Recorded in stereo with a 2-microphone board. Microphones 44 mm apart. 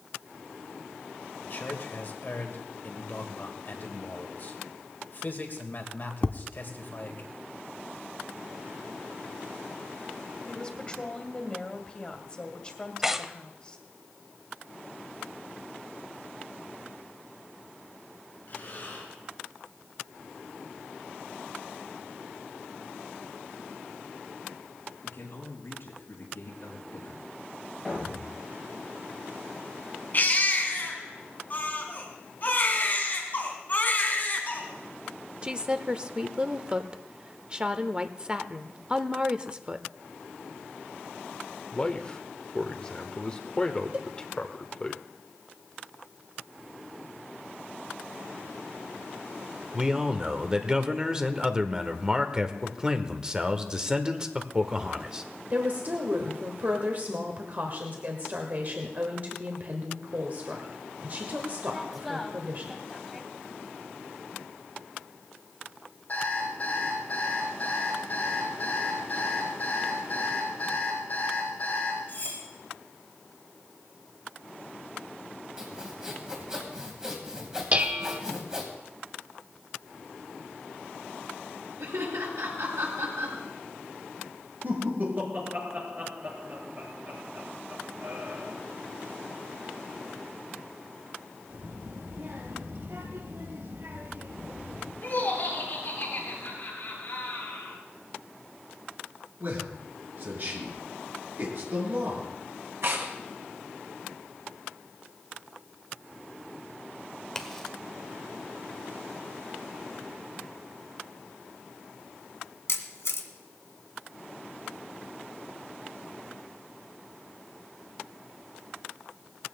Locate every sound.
1.4 s a man speaking: 50° left (ahead or behind), 2 m
6.2 s tapping: 25° left (ahead or behind), 1.0 m
10.5 s a woman speaking: 25° left (ahead or behind), 1.7 m
13.0 s tearing paper: 10° right (ahead or behind), 0.7 m
18.5 s breathing: 40° left (ahead or behind), 6 m
25.0 s a man speaking: 60° left (ahead or behind), 5.5 m
27.9 s a thud: centre (ahead or behind), 9 m
30.1 s a baby crying: 45° left (ahead or behind), 2.5 m
35.4 s a woman speaking: 20° right (ahead or behind), 0.8 m
41.7 s a man speaking: 20° left (ahead or behind), 0.9 m
43.9 s a cowbell: 35° right (ahead or behind), 1.7 m
49.7 s a man speaking: 15° right (ahead or behind), 1.2 m
55.5 s a woman speaking: 45° right (ahead or behind), 1.7 m
61.7 s a woman speaking: centre (ahead or behind), 2.5 m
66.1 s an alarm clock: 40° left (ahead or behind), 10 m
72.1 s cutlery clinking: 40° left (ahead or behind), 10 m
75.6 s sawing: 15° right (ahead or behind), 3 m
77.7 s dishes clattering: 30° right (ahead or behind), 1.0 m
81.8 s laughter: 80° right, 6.5 m
84.6 s laughter: 50° right (ahead or behind), 5.5 m
91.5 s a child speaking: 70° right (ahead or behind), 6.5 m
95.0 s laughter: 45° left (ahead or behind), 8.5 m
99.4 s a man speaking: 50° right (ahead or behind), 7 m
102.8 s tearing paper: 60° right (ahead or behind), 3.5 m
107.3 s a crack: 10° left (ahead or behind), 1.3 m
112.7 s a camera shutter: 80° left, 1.8 m